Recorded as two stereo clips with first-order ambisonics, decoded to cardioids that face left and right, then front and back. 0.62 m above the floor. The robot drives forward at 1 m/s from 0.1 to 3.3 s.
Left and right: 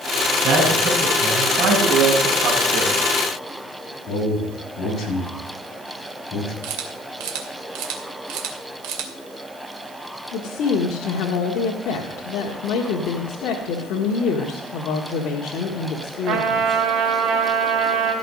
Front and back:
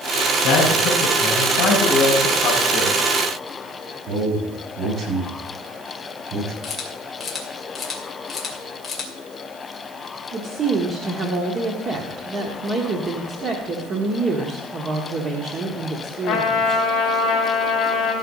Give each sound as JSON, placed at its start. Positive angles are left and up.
{"t": 0.4, "sound": "a man speaking", "azimuth_deg": -30, "distance_m": 4.5}
{"t": 4.0, "sound": "a man speaking", "azimuth_deg": 140, "distance_m": 5.5}
{"t": 6.6, "sound": "a camera shutter", "azimuth_deg": -75, "distance_m": 2.5}
{"t": 10.3, "sound": "a woman speaking", "azimuth_deg": 120, "distance_m": 1.4}
{"t": 16.3, "sound": "a trumpet", "azimuth_deg": -55, "distance_m": 4.0}